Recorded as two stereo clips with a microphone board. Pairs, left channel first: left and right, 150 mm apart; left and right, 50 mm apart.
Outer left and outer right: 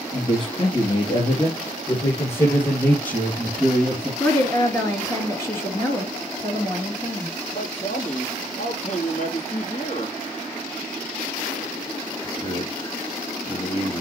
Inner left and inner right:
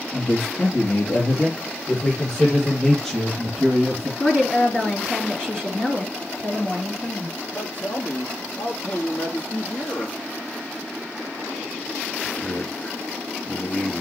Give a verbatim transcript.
on which can be made evident if we consider the nature of material things. Nor did Arabella intend that she should know it till the morning came. But tell me, I'll tell you now that you hear.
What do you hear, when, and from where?
0.1 s a man speaking: 40° left (ahead or behind), 2.5 m; by 4.1 s 5° left (ahead or behind), 4 m
4.2 s a woman speaking: 15° left (ahead or behind), 2.5 m
7.5 s a man speaking: 50° left (ahead or behind), 4 m
12.2 s a man speaking: 30° left (ahead or behind), 1.7 m